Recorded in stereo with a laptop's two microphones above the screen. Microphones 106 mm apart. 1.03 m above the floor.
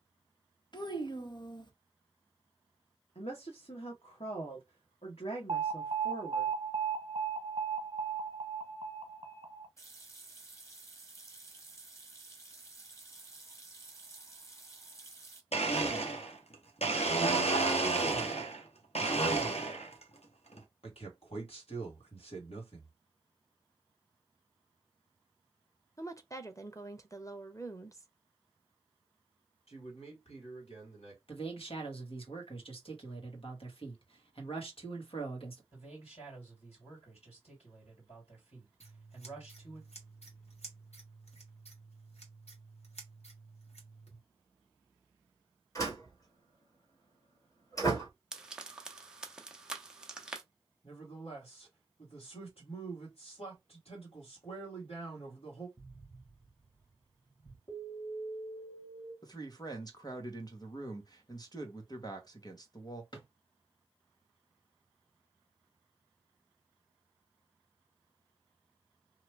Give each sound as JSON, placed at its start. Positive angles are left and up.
{"t": 0.7, "sound": "a child speaking", "side_deg": 45, "distance_m": 0.6}
{"t": 3.1, "sound": "a woman speaking", "side_deg": 70, "distance_m": 0.9}
{"t": 5.5, "sound": "an alarm", "side_deg": -55, "distance_m": 1.1}
{"t": 9.8, "sound": "a running tap", "side_deg": 25, "distance_m": 0.9}
{"t": 15.5, "sound": "a blender", "side_deg": 80, "distance_m": 0.8}
{"t": 20.8, "sound": "a man speaking", "side_deg": 70, "distance_m": 1.4}
{"t": 26.0, "sound": "a woman speaking", "side_deg": 30, "distance_m": 0.7}
{"t": 29.7, "sound": "a man speaking", "side_deg": 75, "distance_m": 2.0}
{"t": 31.3, "sound": "a man speaking", "side_deg": 60, "distance_m": 1.0}
{"t": 35.7, "sound": "a man speaking", "side_deg": 70, "distance_m": 2.0}
{"t": 38.8, "sound": "scissors", "side_deg": 85, "distance_m": 1.2}
{"t": 45.8, "sound": "a door slam", "side_deg": 35, "distance_m": 1.2}
{"t": 48.3, "sound": "frying", "side_deg": -5, "distance_m": 0.5}
{"t": 50.8, "sound": "a man speaking", "side_deg": 75, "distance_m": 1.3}
{"t": 55.8, "sound": "an explosion", "side_deg": 50, "distance_m": 1.7}
{"t": 57.7, "sound": "an alarm", "side_deg": 65, "distance_m": 1.9}
{"t": 59.2, "sound": "a woman speaking", "side_deg": 40, "distance_m": 0.8}
{"t": 63.1, "sound": "a drawer", "side_deg": 45, "distance_m": 1.1}